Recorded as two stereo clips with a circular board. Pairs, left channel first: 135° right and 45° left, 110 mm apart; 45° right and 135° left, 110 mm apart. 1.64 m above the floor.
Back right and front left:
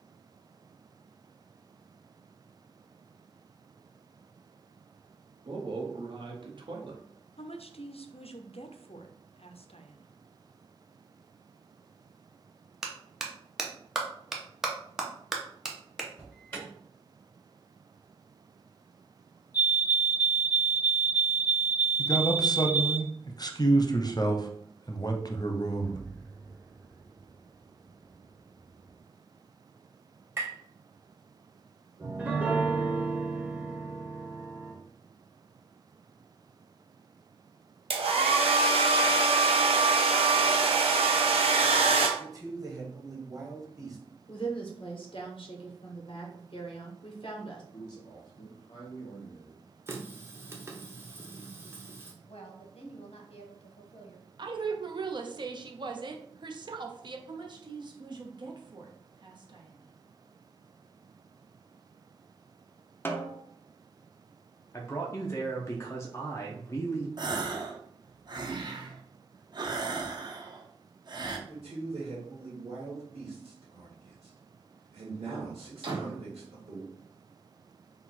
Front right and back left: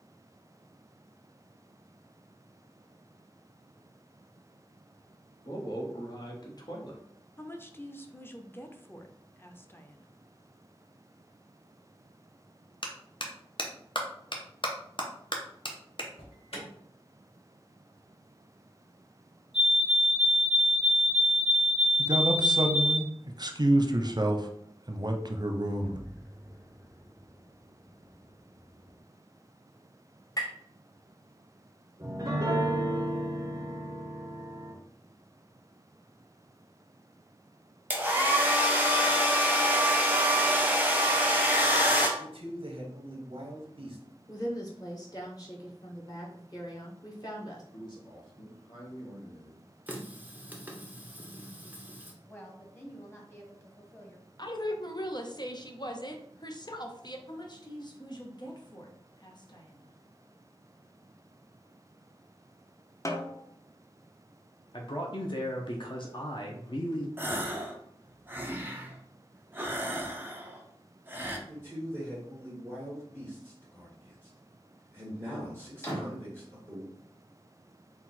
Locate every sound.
5.5 s a man speaking: 5° left, 1.0 m
7.4 s a woman speaking: 115° right, 0.5 m
12.8 s a clap: 40° right, 0.7 m
16.2 s an alarm: 65° right, 2 m
19.5 s a fire alarm: 25° right, 1.5 m
22.0 s a man speaking: straight behind, 0.5 m
25.7 s an explosion: 85° right, 0.9 m
30.4 s tapping: 10° right, 1.3 m
32.0 s a piano: 115° left, 0.8 m
37.9 s a hair dryer: 65° left, 0.8 m
42.2 s a man speaking: 100° left, 1.1 m
44.3 s a woman speaking: 95° right, 1.0 m
47.7 s a man speaking: 90° right, 1.5 m
49.9 s a running tap: 85° left, 0.7 m
52.2 s a woman speaking: 110° right, 1.1 m
54.4 s a woman speaking: straight ahead, 0.6 m
57.3 s a woman speaking: straight ahead, 0.9 m
63.0 s a snare drum: 80° right, 0.5 m
64.7 s a man speaking: 75° right, 0.5 m
67.2 s a gasp: 70° left, 0.6 m
71.5 s a man speaking: 65° left, 1.6 m
75.8 s a door slam: 20° left, 1.3 m